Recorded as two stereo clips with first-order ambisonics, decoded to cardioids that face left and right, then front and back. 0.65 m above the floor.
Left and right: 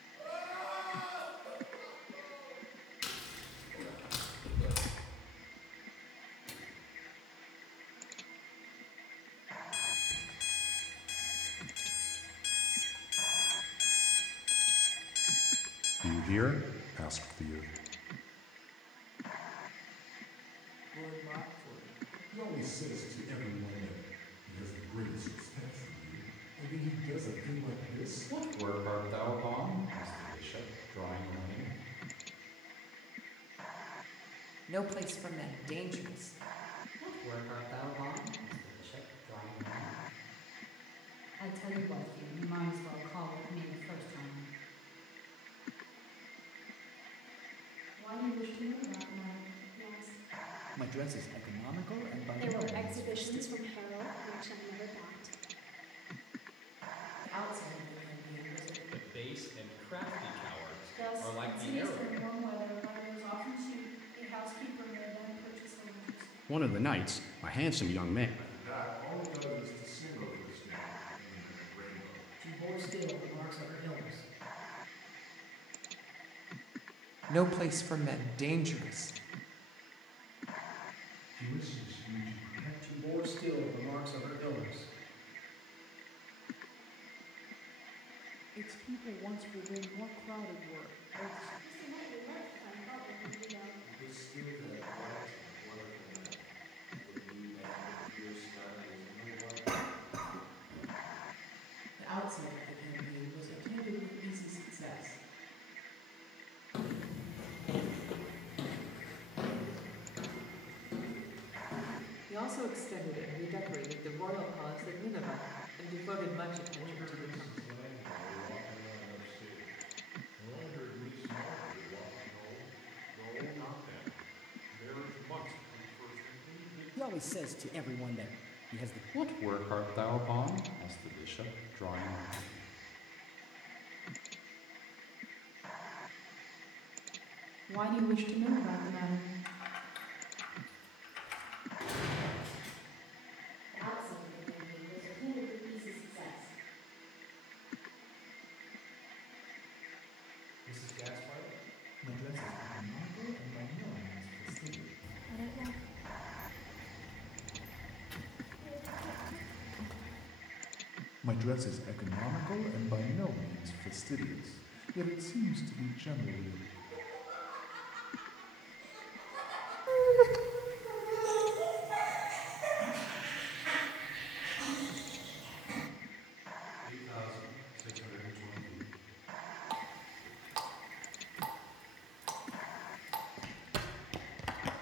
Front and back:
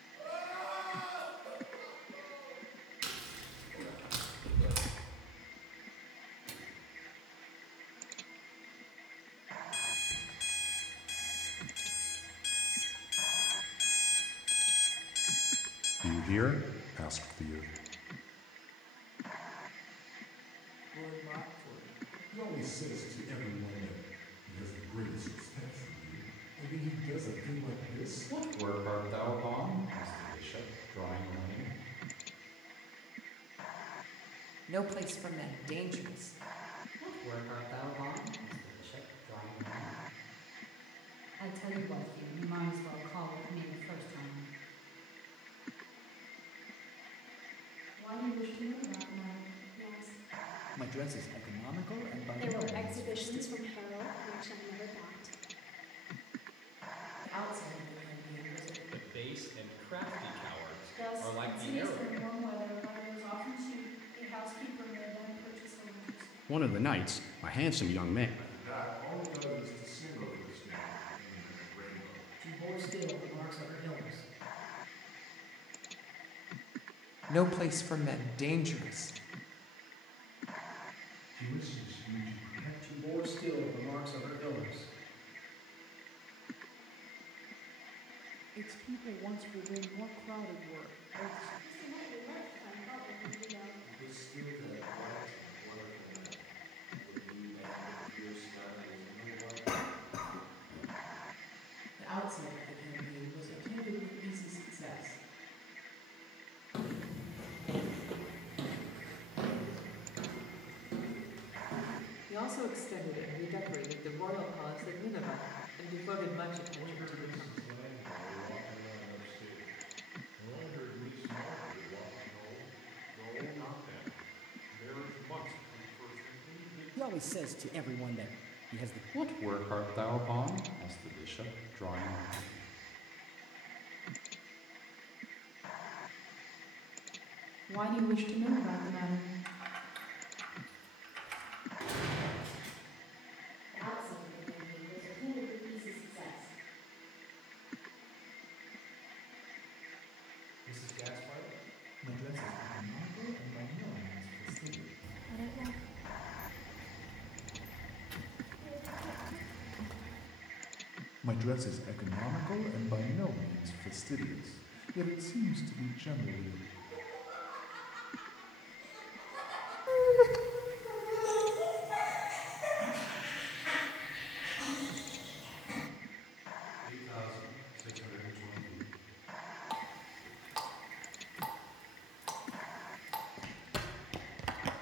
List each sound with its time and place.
0.2 s crying: 150° right, 3.5 m
3.0 s chewing: 145° left, 2.0 m
6.5 s a microwave: 175° right, 0.9 m
9.7 s an alarm clock: 60° left, 1.4 m
16.0 s a man speaking: 35° left, 0.5 m
20.9 s a woman speaking: 10° right, 1.3 m
22.3 s a man speaking: 110° right, 5 m
28.3 s a man speaking: 125° right, 2.5 m
34.7 s a woman speaking: 175° right, 0.9 m
37.0 s a man speaking: 135° right, 2.5 m
41.4 s a woman speaking: straight behind, 3.5 m
48.0 s a woman speaking: 95° right, 4.5 m
50.8 s a man speaking: 70° right, 0.9 m
52.4 s a woman speaking: 65° right, 1.4 m
57.2 s a woman speaking: 125° right, 3 m
58.9 s a man speaking: 170° right, 2 m
61.0 s a woman speaking: 100° right, 3 m
66.5 s a man speaking: 20° left, 0.5 m
68.4 s a man speaking: 125° right, 4.5 m
72.4 s a man speaking: 125° right, 4 m
77.3 s a woman speaking: 40° right, 0.6 m
81.3 s a man speaking: 145° right, 4 m
82.8 s a man speaking: 90° right, 3 m
88.5 s a woman speaking: 175° left, 0.6 m
91.6 s a woman speaking: 105° right, 1.8 m
93.8 s a man speaking: 160° left, 3.5 m
99.7 s a cough: 50° right, 1.2 m
102.0 s a woman speaking: 85° right, 4 m
106.7 s footsteps: 55° left, 1.0 m; by 112.1 s 170° left, 2.5 m
112.3 s a woman speaking: 10° left, 1.3 m
116.8 s a man speaking: 170° right, 2 m
122.3 s a man speaking: 110° right, 2.5 m
127.0 s a man speaking: 170° left, 0.6 m
129.1 s a man speaking: 90° left, 1.0 m
132.3 s a microwave: 140° left, 3 m
137.7 s a woman speaking: 105° right, 1.0 m
139.4 s keys jangling: 120° left, 1.0 m
141.8 s a gunshot: 165° right, 4.5 m
143.7 s a woman speaking: 100° right, 3 m
150.7 s a man speaking: 150° right, 2.5 m
152.0 s a man speaking: 135° left, 3 m
155.0 s a child speaking: 170° left, 0.6 m
161.2 s a man speaking: 40° left, 0.9 m
166.8 s laughter: 120° right, 2.5 m
169.9 s laughter: 70° right, 0.6 m
176.8 s a man speaking: 105° right, 5.5 m
179.7 s a running tap: 105° right, 1.1 m
183.4 s footsteps: 75° right, 1.7 m; by 184.8 s 155° left, 1.0 m